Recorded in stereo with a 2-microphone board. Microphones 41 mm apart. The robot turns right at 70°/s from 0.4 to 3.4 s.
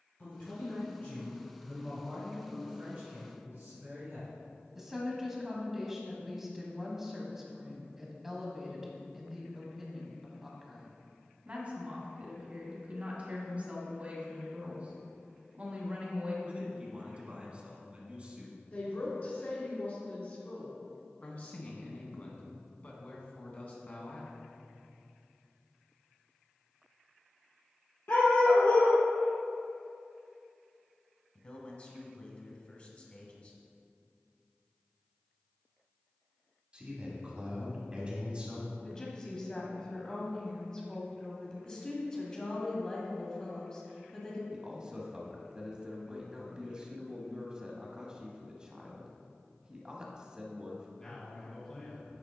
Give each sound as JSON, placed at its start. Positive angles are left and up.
{"t": 0.2, "sound": "a man speaking", "azimuth_deg": 60, "distance_m": 2.0}
{"t": 4.8, "sound": "a woman speaking", "side_deg": -5, "distance_m": 1.3}
{"t": 11.4, "sound": "a woman speaking", "side_deg": -35, "distance_m": 1.6}
{"t": 16.4, "sound": "a man speaking", "side_deg": -30, "distance_m": 1.5}
{"t": 18.7, "sound": "a woman speaking", "side_deg": 50, "distance_m": 2.0}
{"t": 21.2, "sound": "a man speaking", "side_deg": 40, "distance_m": 1.4}
{"t": 28.1, "sound": "a dog barking", "side_deg": 60, "distance_m": 2.5}
{"t": 31.4, "sound": "a man speaking", "side_deg": 30, "distance_m": 1.4}
{"t": 36.7, "sound": "a man speaking", "side_deg": -25, "distance_m": 1.8}
{"t": 38.8, "sound": "a woman speaking", "side_deg": 20, "distance_m": 1.2}
{"t": 41.6, "sound": "a woman speaking", "side_deg": 20, "distance_m": 1.5}
{"t": 44.5, "sound": "a man speaking", "side_deg": -20, "distance_m": 1.0}
{"t": 51.0, "sound": "a man speaking", "side_deg": 20, "distance_m": 1.9}